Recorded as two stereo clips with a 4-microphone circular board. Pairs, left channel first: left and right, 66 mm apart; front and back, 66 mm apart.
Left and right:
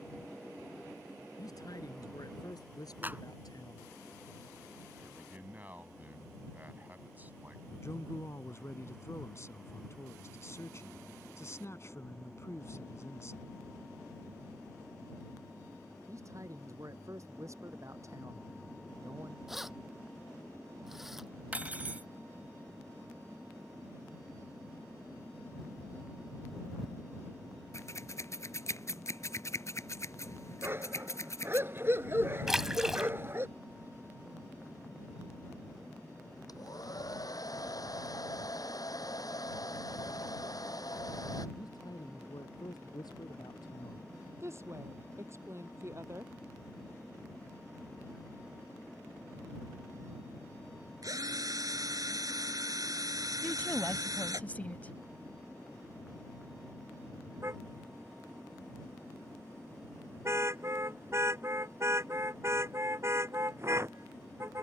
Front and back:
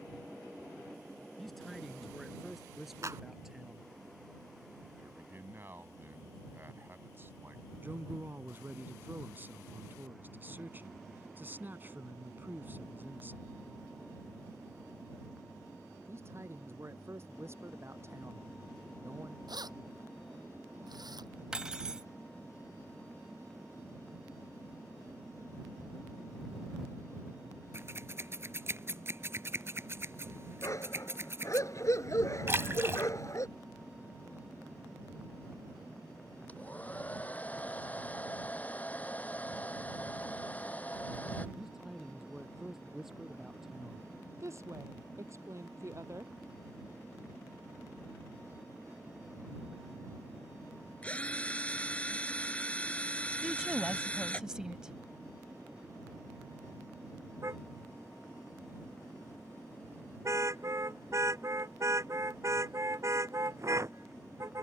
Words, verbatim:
These tidings were at first whispered about town. Here begin now, then, bad habits like... Joan Goural was ready to throw himself on Torres to search him, to snatch from him the proofs of his innocence. These tidings were at first whispered about town. No one... whispered about town. This way, exclaimed the other. You too, I suppose, have seen it.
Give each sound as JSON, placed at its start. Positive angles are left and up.
{"t": 1.4, "sound": "a man speaking", "azimuth_deg": 85}
{"t": 3.0, "sound": "a clap", "azimuth_deg": -150}
{"t": 5.0, "sound": "a man speaking", "azimuth_deg": -140}
{"t": 7.8, "sound": "a man speaking", "azimuth_deg": 125}
{"t": 16.1, "sound": "a man speaking", "azimuth_deg": -130}
{"t": 19.5, "sound": "keys jangling", "azimuth_deg": -175}
{"t": 21.5, "sound": "cutlery clinking", "azimuth_deg": -120}
{"t": 27.7, "sound": "scissors", "azimuth_deg": 130}
{"t": 30.6, "sound": "a dog barking", "azimuth_deg": -40}
{"t": 32.5, "sound": "a splash", "azimuth_deg": -170}
{"t": 36.5, "sound": "a hair dryer", "azimuth_deg": 65}
{"t": 41.6, "sound": "a man speaking", "azimuth_deg": 95}
{"t": 44.4, "sound": "a woman speaking", "azimuth_deg": -135}
{"t": 51.0, "sound": "a drill", "azimuth_deg": -70}
{"t": 53.4, "sound": "a woman speaking", "azimuth_deg": 115}
{"t": 57.4, "sound": "a car horn", "azimuth_deg": -140}